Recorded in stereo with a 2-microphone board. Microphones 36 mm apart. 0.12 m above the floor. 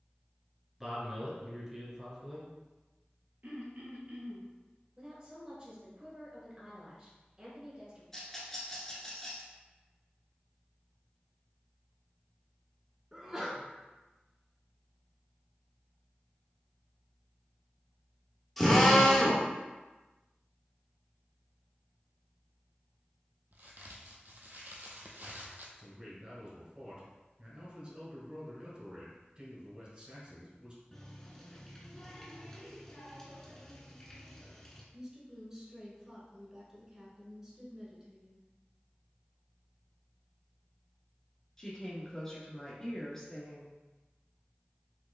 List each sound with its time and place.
0.8 s a man speaking: 10° right (ahead or behind), 1.2 m
3.4 s throat clearing: 55° right (ahead or behind), 0.9 m
5.0 s a woman speaking: 30° right (ahead or behind), 1.3 m
8.1 s a rattle: 10° left (ahead or behind), 1.4 m
13.1 s a sneeze: 20° right (ahead or behind), 1.1 m
18.6 s a drill: centre (ahead or behind), 1.2 m
23.5 s a crack: 60° right (ahead or behind), 0.7 m
25.8 s a man speaking: 30° right (ahead or behind), 1.5 m
30.9 s a running tap: 10° left (ahead or behind), 0.8 m
34.9 s a woman speaking: 15° right (ahead or behind), 1.2 m
41.6 s a woman speaking: 10° left (ahead or behind), 1.4 m